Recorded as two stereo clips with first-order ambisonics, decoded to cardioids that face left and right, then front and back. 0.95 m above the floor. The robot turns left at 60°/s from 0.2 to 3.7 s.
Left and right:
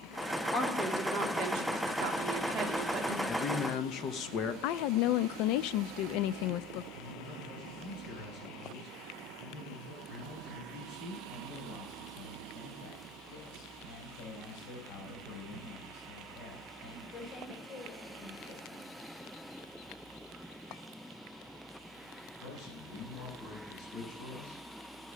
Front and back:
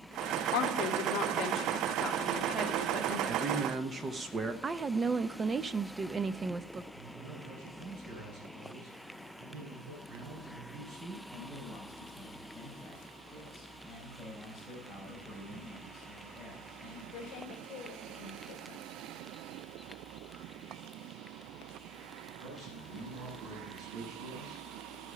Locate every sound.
0.5 s a woman speaking: 5° left, 2.5 m; by 3.2 s 155° right, 2.5 m
3.3 s a man speaking: 140° left, 1.0 m; by 4.5 s 115° left, 1.0 m
4.6 s a woman speaking: 110° left, 0.5 m
6.9 s a man speaking: 125° left, 9.5 m
11.3 s a man speaking: 100° left, 5 m
17.1 s a woman speaking: 40° left, 4 m
20.7 s a clink: 130° left, 0.7 m
22.4 s a man speaking: 140° left, 7.5 m